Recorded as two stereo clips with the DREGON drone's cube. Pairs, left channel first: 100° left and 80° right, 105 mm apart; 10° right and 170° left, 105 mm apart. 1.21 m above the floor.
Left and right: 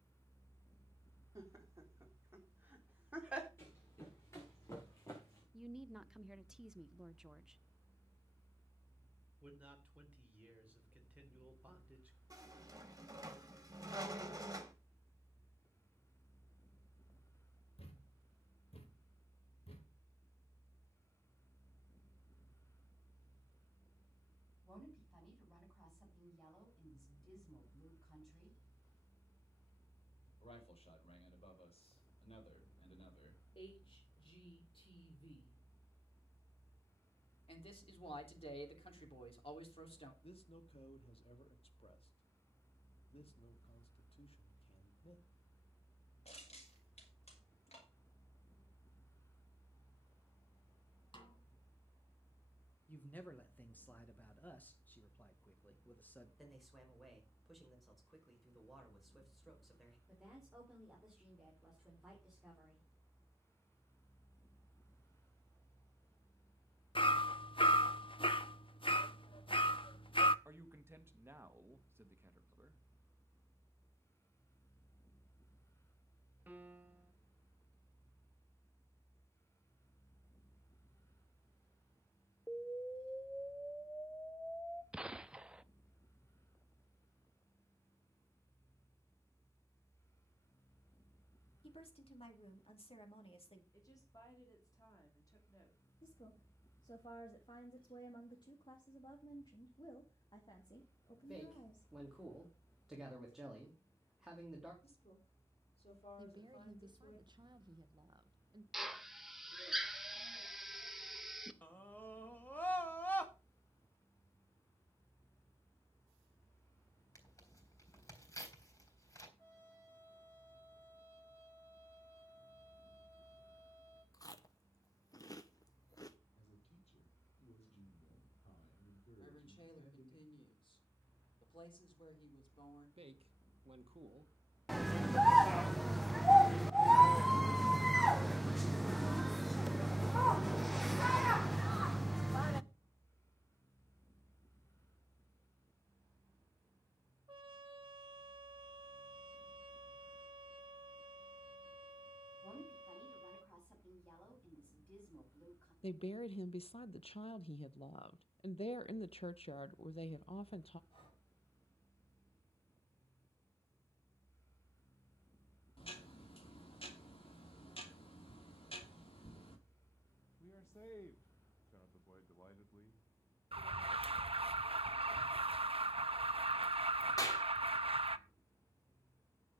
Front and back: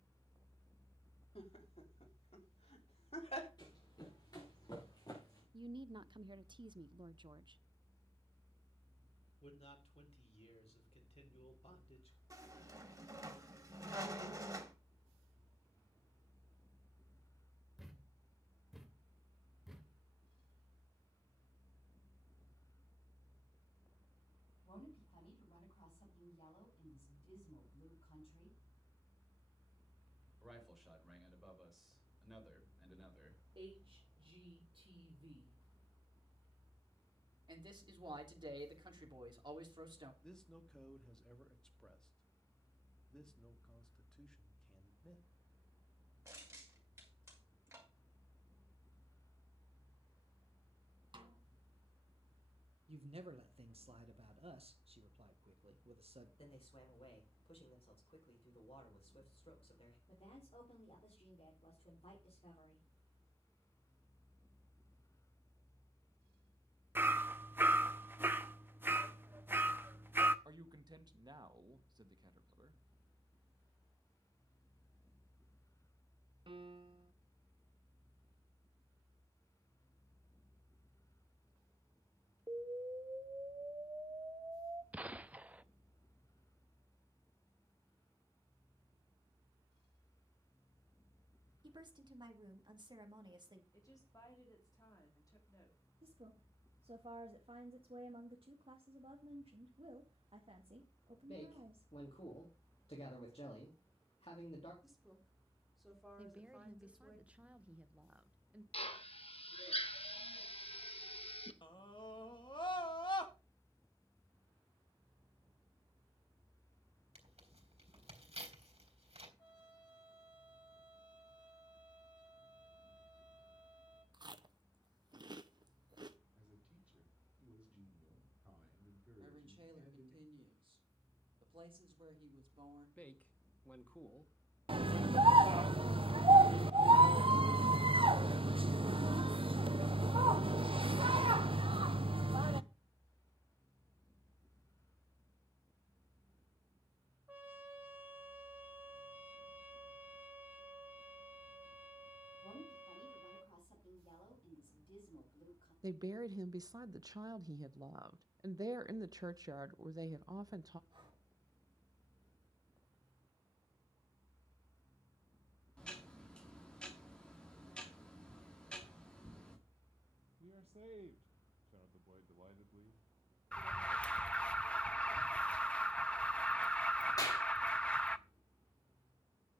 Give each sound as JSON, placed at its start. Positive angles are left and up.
{"t": 1.4, "sound": "laughter", "azimuth_deg": -20, "distance_m": 3.5}
{"t": 3.6, "sound": "running footsteps", "azimuth_deg": 35, "distance_m": 8.0}
{"t": 5.5, "sound": "a woman speaking", "azimuth_deg": -160, "distance_m": 0.7}
{"t": 9.4, "sound": "a man speaking", "azimuth_deg": -5, "distance_m": 3.5}
{"t": 12.3, "sound": "a squeak", "azimuth_deg": -135, "distance_m": 2.0}
{"t": 17.8, "sound": "a thud", "azimuth_deg": 85, "distance_m": 2.0}
{"t": 24.6, "sound": "a woman speaking", "azimuth_deg": 15, "distance_m": 7.0}
{"t": 30.4, "sound": "a man speaking", "azimuth_deg": 80, "distance_m": 5.0}
{"t": 33.5, "sound": "a woman speaking", "azimuth_deg": 135, "distance_m": 3.0}
{"t": 37.5, "sound": "a man speaking", "azimuth_deg": 125, "distance_m": 3.0}
{"t": 40.2, "sound": "a man speaking", "azimuth_deg": 75, "distance_m": 1.8}
{"t": 46.2, "sound": "crushing", "azimuth_deg": 105, "distance_m": 6.0}
{"t": 51.1, "sound": "a snare drum", "azimuth_deg": 135, "distance_m": 3.0}
{"t": 52.9, "sound": "a man speaking", "azimuth_deg": 175, "distance_m": 1.2}
{"t": 56.4, "sound": "a man speaking", "azimuth_deg": 10, "distance_m": 5.5}
{"t": 60.1, "sound": "a woman speaking", "azimuth_deg": 10, "distance_m": 4.0}
{"t": 67.0, "sound": "hammering", "azimuth_deg": 110, "distance_m": 0.7}
{"t": 70.5, "sound": "a man speaking", "azimuth_deg": -145, "distance_m": 1.5}
{"t": 76.5, "sound": "a piano", "azimuth_deg": -150, "distance_m": 0.8}
{"t": 82.5, "sound": "an explosion", "azimuth_deg": 175, "distance_m": 0.9}
{"t": 84.9, "sound": "a gunshot", "azimuth_deg": -145, "distance_m": 0.5}
{"t": 91.6, "sound": "a woman speaking", "azimuth_deg": 125, "distance_m": 2.5}
{"t": 93.7, "sound": "a woman speaking", "azimuth_deg": 45, "distance_m": 3.5}
{"t": 96.0, "sound": "a woman speaking", "azimuth_deg": 145, "distance_m": 2.0}
{"t": 101.3, "sound": "a man speaking", "azimuth_deg": 5, "distance_m": 3.0}
{"t": 104.8, "sound": "a woman speaking", "azimuth_deg": 80, "distance_m": 3.5}
{"t": 106.2, "sound": "a woman speaking", "azimuth_deg": -115, "distance_m": 1.1}
{"t": 108.7, "sound": "a drill", "azimuth_deg": 10, "distance_m": 1.0}
{"t": 111.6, "sound": "a scream", "azimuth_deg": 25, "distance_m": 2.0}
{"t": 117.2, "sound": "tearing paper", "azimuth_deg": 160, "distance_m": 3.5}
{"t": 119.4, "sound": "a trumpet", "azimuth_deg": 35, "distance_m": 8.0}
{"t": 124.1, "sound": "chewing", "azimuth_deg": 140, "distance_m": 0.8}
{"t": 126.4, "sound": "a man speaking", "azimuth_deg": 90, "distance_m": 4.0}
{"t": 129.2, "sound": "a woman speaking", "azimuth_deg": 140, "distance_m": 3.5}
{"t": 133.0, "sound": "a man speaking", "azimuth_deg": -85, "distance_m": 1.3}
{"t": 134.7, "sound": "a scream", "azimuth_deg": -170, "distance_m": 0.7}
{"t": 147.3, "sound": "a trumpet", "azimuth_deg": -120, "distance_m": 1.8}
{"t": 152.4, "sound": "a woman speaking", "azimuth_deg": 25, "distance_m": 7.0}
{"t": 155.8, "sound": "a woman speaking", "azimuth_deg": 120, "distance_m": 0.6}
{"t": 160.9, "sound": "breathing", "azimuth_deg": 130, "distance_m": 4.0}
{"t": 165.8, "sound": "ticking", "azimuth_deg": 70, "distance_m": 2.5}
{"t": 170.4, "sound": "a man speaking", "azimuth_deg": 165, "distance_m": 0.8}
{"t": 173.5, "sound": "an alarm", "azimuth_deg": -90, "distance_m": 0.7}
{"t": 177.2, "sound": "a clap", "azimuth_deg": 45, "distance_m": 3.0}